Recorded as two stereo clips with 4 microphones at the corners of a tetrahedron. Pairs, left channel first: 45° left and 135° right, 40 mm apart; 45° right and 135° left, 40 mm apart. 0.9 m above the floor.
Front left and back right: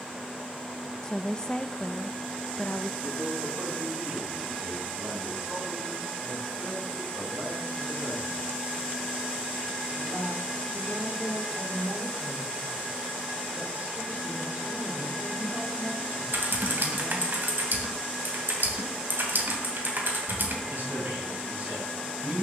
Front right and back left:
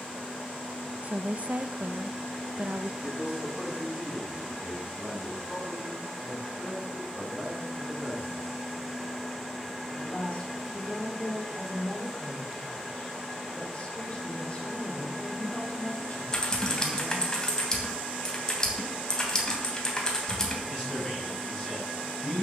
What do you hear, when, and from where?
1.0 s a woman speaking: 105° left, 0.6 m
3.0 s a man speaking: 155° right, 8 m
10.0 s a woman speaking: 100° right, 3.5 m
16.3 s typing on a keyboard: 115° right, 2.5 m
20.7 s a man speaking: 130° right, 7 m